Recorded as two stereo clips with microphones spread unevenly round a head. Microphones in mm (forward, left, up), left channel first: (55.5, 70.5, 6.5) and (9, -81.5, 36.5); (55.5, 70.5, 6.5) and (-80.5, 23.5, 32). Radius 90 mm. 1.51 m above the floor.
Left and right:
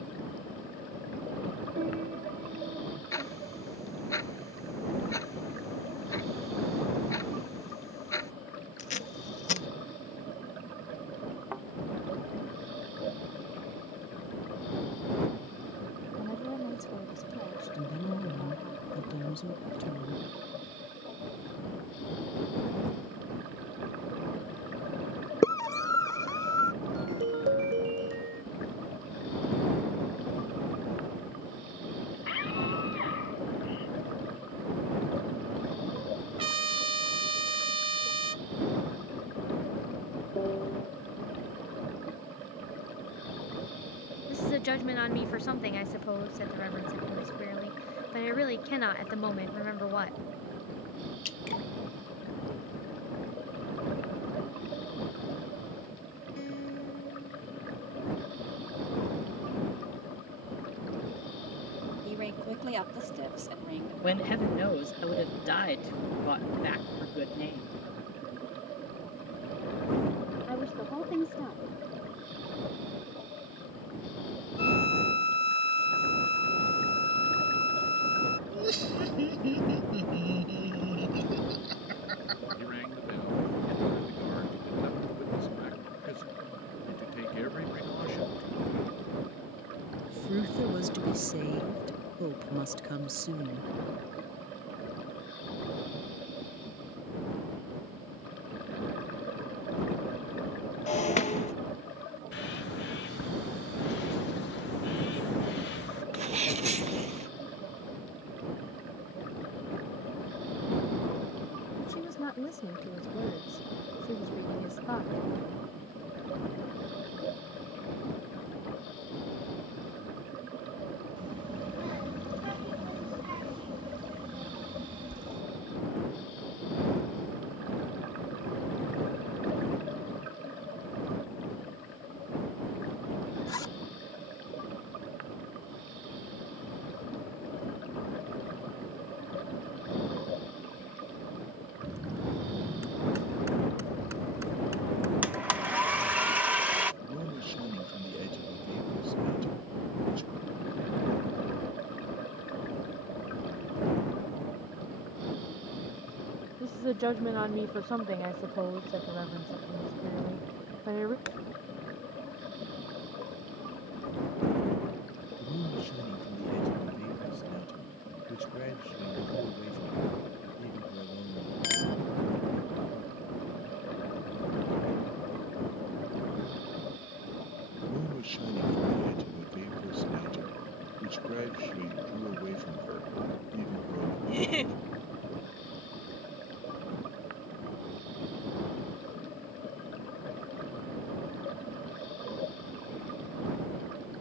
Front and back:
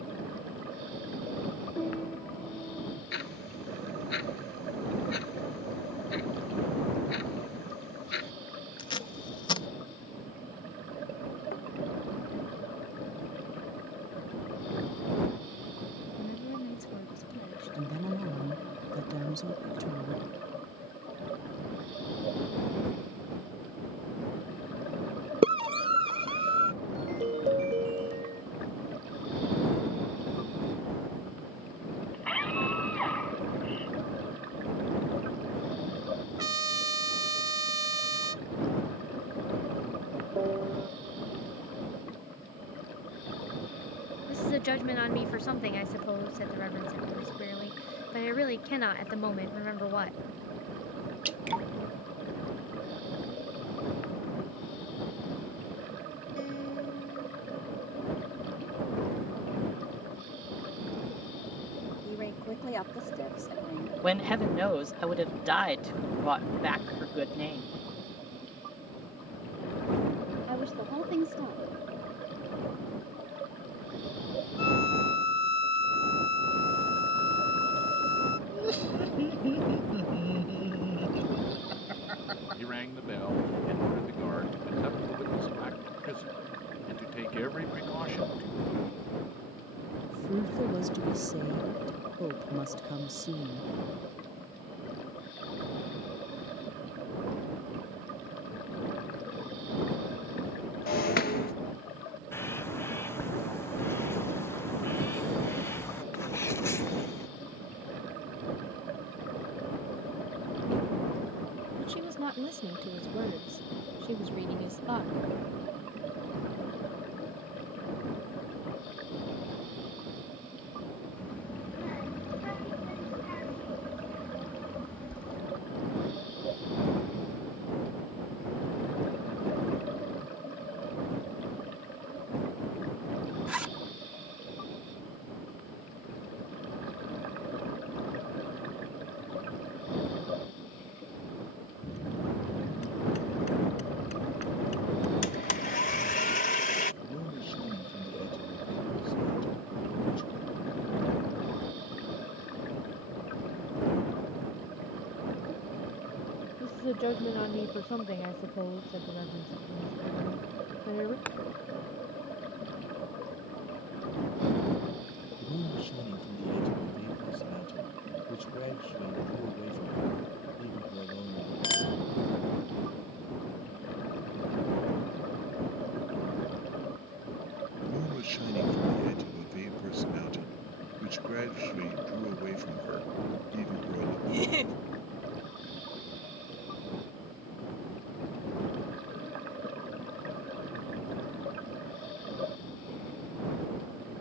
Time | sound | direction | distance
1.8 | a piano | 65° right | ?
3.1 | ticking | straight ahead | ?
8.8 | tape being pulled | 65° left | ?
11.5 | a thud | 25° right | ?
16.2 | a woman speaking | 5° left | ?
17.8 | a woman speaking | 130° left | ?
25.4 | a scream | 145° left | ?
26.9 | a ringtone | 110° right | ?
32.1 | a scream | 100° left | ?
36.4 | a trumpet | 120° right | ?
40.4 | a piano | 140° left | ?
44.3 | a woman speaking | 45° left | ?
51.2 | dripping | 120° left | ?
56.4 | a guitar | 55° left | ?
62.0 | a woman speaking | 60° right | ?
64.0 | a man speaking | 115° left | ?
70.5 | a woman speaking | 160° left | ?
74.6 | a violin | 15° left | ?
78.5 | laughter | 80° right | ?
82.5 | a man speaking | 100° left | ?
90.1 | a woman speaking | 95° right | ?
100.9 | breaking glass | 25° left | ?
102.3 | a bird | 90° left | ?
106.1 | a sneeze | 60° right | ?
111.8 | a woman speaking | 150° left | ?
121.2 | a child speaking | 75° right | ?
133.5 | a zipper | 145° left | ?
141.8 | a bell | 40° right | ?
145.2 | a blender | 25° right | ?
147.0 | a man speaking | 45° right | ?
156.6 | a woman speaking | 40° right | ?
161.3 | tapping | 105° left | ?
165.4 | a man speaking | 65° left | ?
171.6 | a clink | 70° left | ?
177.8 | a man speaking | 170° right | ?
184.3 | a giggle | 175° left | ?